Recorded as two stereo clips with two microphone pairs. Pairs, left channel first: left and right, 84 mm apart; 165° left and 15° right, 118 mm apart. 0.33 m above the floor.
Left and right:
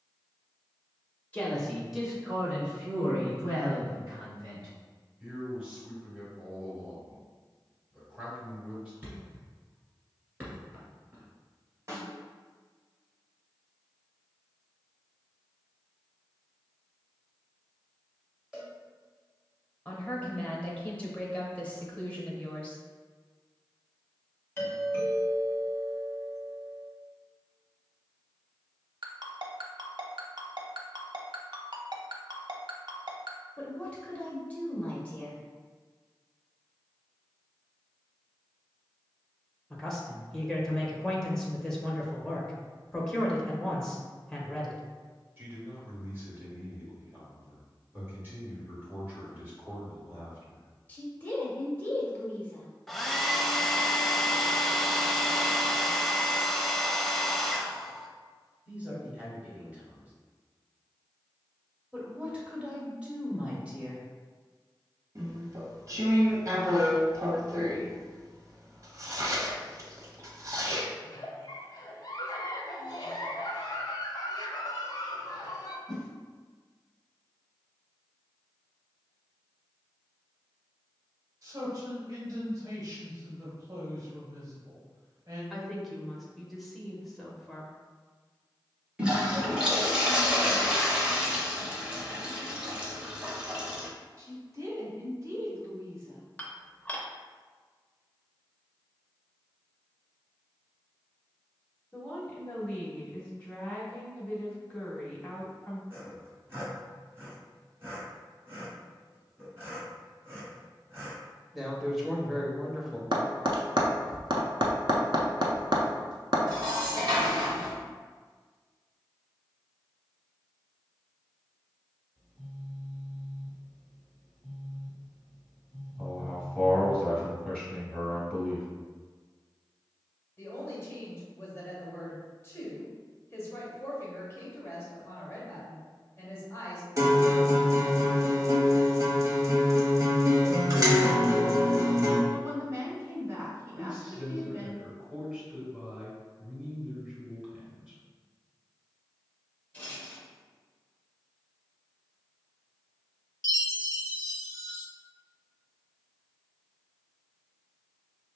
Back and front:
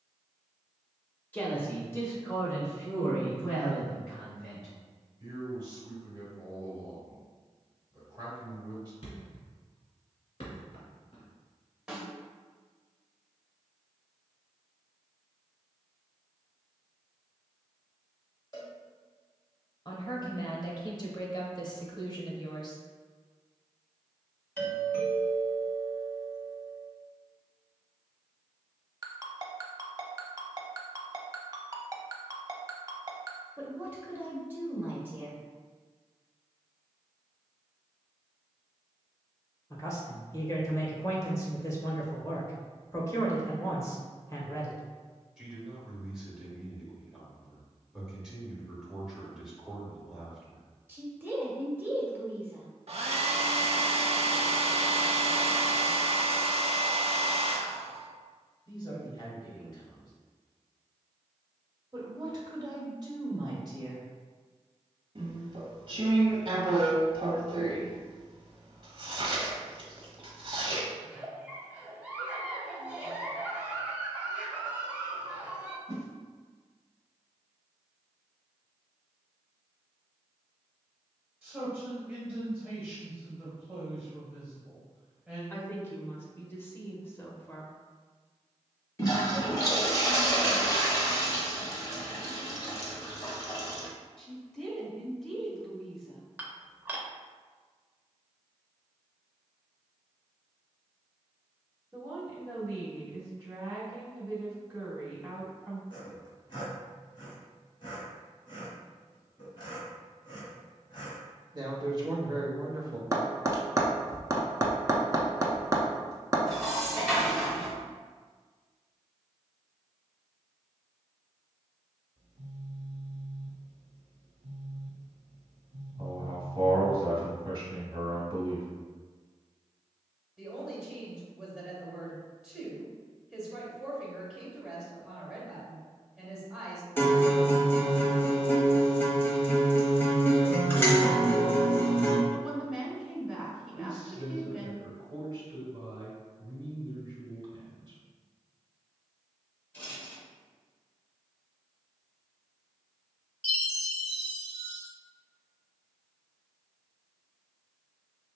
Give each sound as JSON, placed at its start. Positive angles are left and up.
{"t": 1.3, "sound": "a man speaking", "azimuth_deg": 120, "distance_m": 0.9}
{"t": 5.2, "sound": "a man speaking", "azimuth_deg": -30, "distance_m": 1.8}
{"t": 9.0, "sound": "a thud", "azimuth_deg": -155, "distance_m": 1.8}
{"t": 11.9, "sound": "a snare drum", "azimuth_deg": -100, "distance_m": 1.7}
{"t": 18.5, "sound": "a cowbell", "azimuth_deg": -165, "distance_m": 1.7}
{"t": 19.9, "sound": "a woman speaking", "azimuth_deg": 155, "distance_m": 1.0}
{"t": 24.6, "sound": "a doorbell", "azimuth_deg": 100, "distance_m": 1.5}
{"t": 29.0, "sound": "a ringtone", "azimuth_deg": -75, "distance_m": 0.6}
{"t": 33.6, "sound": "a woman speaking", "azimuth_deg": 35, "distance_m": 1.3}
{"t": 39.7, "sound": "a man speaking", "azimuth_deg": 165, "distance_m": 0.9}
{"t": 45.4, "sound": "a man speaking", "azimuth_deg": -100, "distance_m": 1.6}
{"t": 50.9, "sound": "a woman speaking", "azimuth_deg": 40, "distance_m": 1.3}
{"t": 52.9, "sound": "a hair dryer", "azimuth_deg": 0, "distance_m": 0.5}
{"t": 58.7, "sound": "a man speaking", "azimuth_deg": -155, "distance_m": 1.6}
{"t": 61.9, "sound": "a woman speaking", "azimuth_deg": -30, "distance_m": 1.5}
{"t": 65.2, "sound": "chewing", "azimuth_deg": -55, "distance_m": 1.1}
{"t": 71.0, "sound": "a giggle", "azimuth_deg": 60, "distance_m": 0.8}
{"t": 75.9, "sound": "a whoosh", "azimuth_deg": 5, "distance_m": 1.1}
{"t": 81.4, "sound": "a man speaking", "azimuth_deg": -105, "distance_m": 1.7}
{"t": 85.5, "sound": "a woman speaking", "azimuth_deg": 180, "distance_m": 0.8}
{"t": 89.0, "sound": "a toilet flushing", "azimuth_deg": -160, "distance_m": 1.0}
{"t": 94.2, "sound": "a woman speaking", "azimuth_deg": -110, "distance_m": 1.4}
{"t": 96.4, "sound": "dishes clattering", "azimuth_deg": 40, "distance_m": 0.6}
{"t": 101.9, "sound": "a woman speaking", "azimuth_deg": 20, "distance_m": 1.4}
{"t": 105.9, "sound": "sawing", "azimuth_deg": -150, "distance_m": 1.8}
{"t": 111.5, "sound": "a man speaking", "azimuth_deg": -10, "distance_m": 1.0}
{"t": 113.1, "sound": "tapping", "azimuth_deg": -80, "distance_m": 0.6}
{"t": 116.5, "sound": "dishes clattering", "azimuth_deg": -110, "distance_m": 1.3}
{"t": 122.2, "sound": "a phone buzzing", "azimuth_deg": -5, "distance_m": 1.1}
{"t": 126.0, "sound": "a man speaking", "azimuth_deg": 5, "distance_m": 1.7}
{"t": 130.4, "sound": "a woman speaking", "azimuth_deg": 60, "distance_m": 1.4}
{"t": 137.0, "sound": "a guitar", "azimuth_deg": -130, "distance_m": 0.9}
{"t": 142.3, "sound": "a woman speaking", "azimuth_deg": -95, "distance_m": 1.1}
{"t": 143.7, "sound": "a man speaking", "azimuth_deg": -25, "distance_m": 1.8}
{"t": 149.7, "sound": "a rattle", "azimuth_deg": 125, "distance_m": 1.0}
{"t": 153.4, "sound": "a chime", "azimuth_deg": 55, "distance_m": 1.4}